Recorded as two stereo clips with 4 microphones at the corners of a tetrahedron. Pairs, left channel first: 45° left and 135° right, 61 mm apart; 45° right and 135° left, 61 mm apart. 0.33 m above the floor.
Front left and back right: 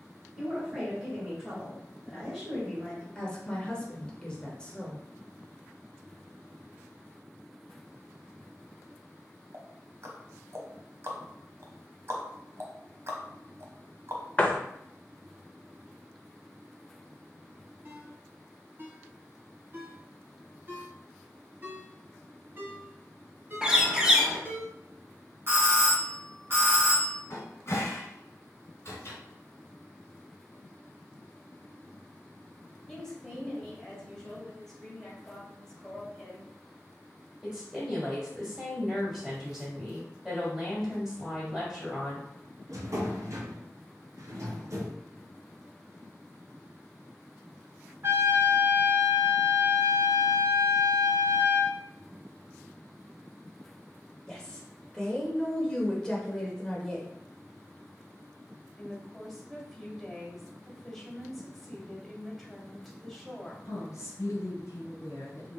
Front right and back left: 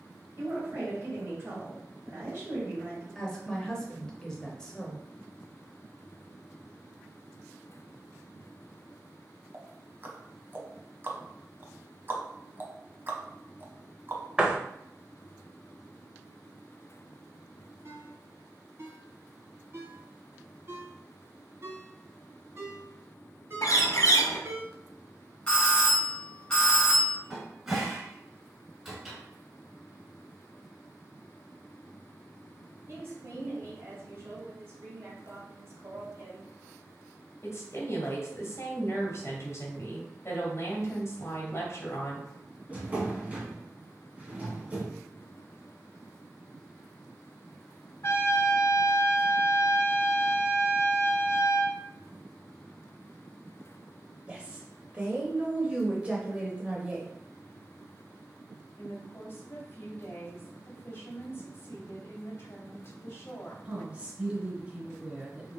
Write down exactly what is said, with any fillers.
You were afraid of giving me trouble, but I assured you I'd ask my husband. Is that so? Clean and neat as usual with his green neckcloth and his coral pin. It stimulates the same nerve centers in me that a lantern slide lecture on. Yes, they know you ejaculated the ninety-eight. In the course of a few days, the fisherman succeeded in returning to the shore. Holmes speedily became aware that he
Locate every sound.
0.4 s a woman speaking: 145° left, 1.7 m
3.1 s a woman speaking: 5° left, 1.0 m
9.5 s ticking: 175° right, 0.8 m
14.4 s a door slam: 85° left, 0.5 m
17.9 s a ringtone: 175° left, 1.2 m
23.6 s a bird: 55° right, 0.7 m
25.5 s a doorbell: 115° right, 1.8 m
27.3 s a cupboard door: 50° left, 1.7 m
32.9 s a woman speaking: 125° left, 1.6 m
37.4 s a woman speaking: 50° right, 1.7 m
42.7 s a drawer: 160° right, 1.4 m
48.0 s a trumpet: 85° right, 0.7 m
54.3 s a woman speaking: 105° left, 1.1 m
58.8 s a woman speaking: 45° right, 1.7 m
63.6 s a woman speaking: 70° left, 1.9 m